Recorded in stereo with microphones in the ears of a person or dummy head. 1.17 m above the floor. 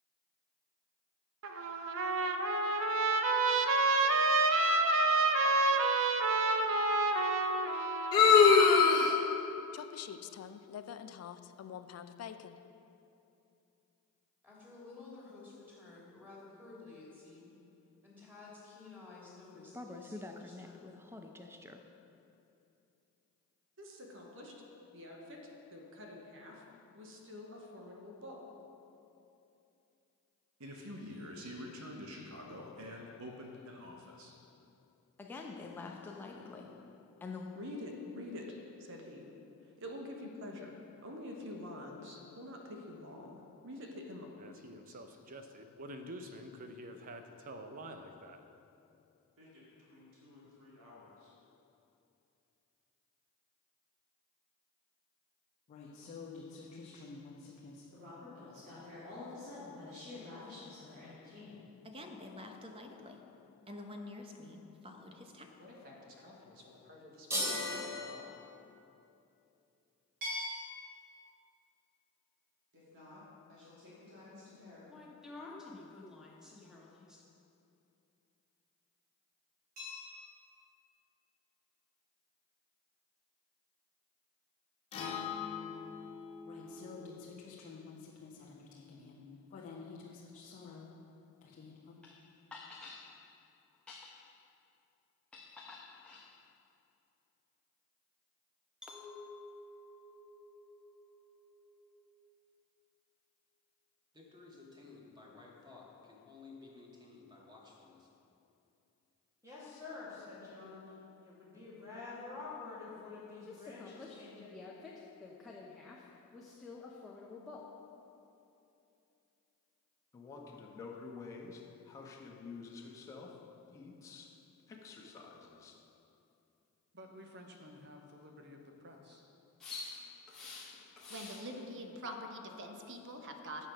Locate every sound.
1.4 s a trumpet: 70° right (ahead or behind), 0.6 m
8.1 s a scream: 30° left (ahead or behind), 1.2 m
9.7 s a woman speaking: 75° left (ahead or behind), 0.6 m
14.4 s a woman speaking: 5° right (ahead or behind), 3 m
19.7 s a woman speaking: 10° right (ahead or behind), 0.5 m
23.8 s a woman speaking: 60° right (ahead or behind), 1.2 m
30.6 s a man speaking: 70° right (ahead or behind), 1.0 m
35.2 s a woman speaking: 5° left (ahead or behind), 0.9 m
37.5 s a woman speaking: 65° right (ahead or behind), 1.1 m
44.4 s a man speaking: 45° right (ahead or behind), 0.6 m
49.4 s a man speaking: 75° right (ahead or behind), 2 m
55.7 s a woman speaking: 30° left (ahead or behind), 1.0 m
57.9 s a woman speaking: 55° right (ahead or behind), 3 m
61.9 s a woman speaking: 25° right (ahead or behind), 0.9 m
65.6 s a man speaking: 50° right (ahead or behind), 1.6 m
67.3 s a chime: 10° right (ahead or behind), 2 m
70.2 s a bell: 55° right (ahead or behind), 1.8 m
72.7 s a woman speaking: 65° right (ahead or behind), 2.5 m
74.9 s a woman speaking: 5° left (ahead or behind), 1.7 m
79.8 s a bell: 45° right (ahead or behind), 2 m
84.9 s a guitar: 40° left (ahead or behind), 1.5 m
86.5 s a woman speaking: 35° left (ahead or behind), 1.8 m
92.0 s dishes clattering: centre (ahead or behind), 0.5 m
98.8 s a clink: centre (ahead or behind), 0.8 m
104.1 s a man speaking: 20° right (ahead or behind), 1.8 m
109.4 s a woman speaking: 20° right (ahead or behind), 2.5 m
113.5 s a woman speaking: 5° left (ahead or behind), 0.9 m
120.1 s a man speaking: 25° left (ahead or behind), 1.2 m
126.9 s a man speaking: 55° right (ahead or behind), 0.8 m
129.6 s a splash: centre (ahead or behind), 1.8 m
131.1 s a woman speaking: 60° right (ahead or behind), 1.0 m